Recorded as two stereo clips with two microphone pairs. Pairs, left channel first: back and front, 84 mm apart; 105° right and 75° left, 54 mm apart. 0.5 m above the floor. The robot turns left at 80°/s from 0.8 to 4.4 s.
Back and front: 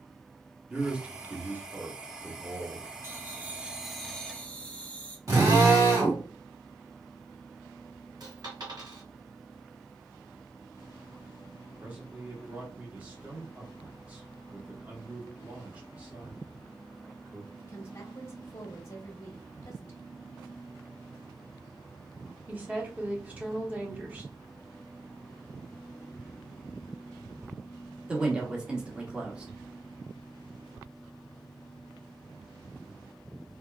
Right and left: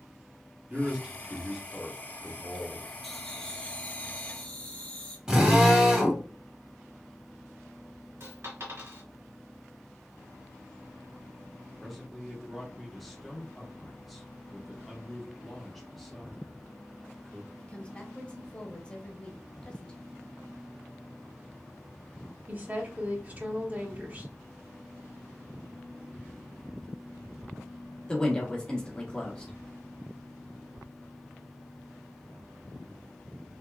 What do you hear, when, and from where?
0.7 s a man speaking: 55° left, 0.7 m; by 2.9 s 115° right, 0.7 m
3.0 s laughter: 20° right, 0.9 m; by 5.2 s 130° right, 0.9 m
5.3 s a drill: 5° left, 1.8 m
8.2 s a dropped coin: 40° left, 2.0 m
11.8 s a man speaking: 15° right, 0.9 m
17.6 s a woman speaking: 160° right, 0.8 m
22.5 s a woman speaking: 55° left, 0.9 m
28.1 s a woman speaking: 65° right, 1.1 m